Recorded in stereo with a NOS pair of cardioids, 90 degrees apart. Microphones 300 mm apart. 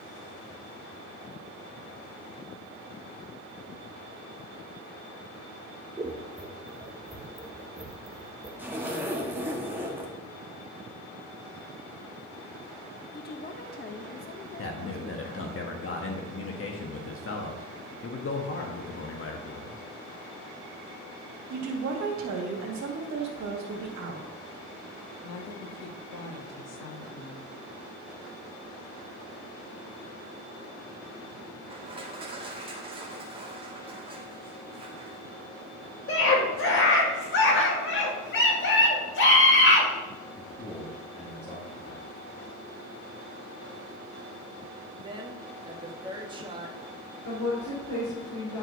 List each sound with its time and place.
6.0 s scissors: 15° right, 1.1 m
8.6 s a zipper: 5° right, 1.8 m
13.1 s a woman speaking: 30° left, 1.2 m
14.6 s a man speaking: 45° left, 1.5 m
21.5 s a woman speaking: 70° right, 2 m
25.2 s a woman speaking: 55° left, 1.6 m
31.7 s crushing: 20° right, 2.5 m
36.1 s a scream: 40° left, 3.5 m
40.3 s a man speaking: 20° left, 2 m
45.0 s a woman speaking: 15° right, 1.8 m
47.2 s a woman speaking: 60° left, 3 m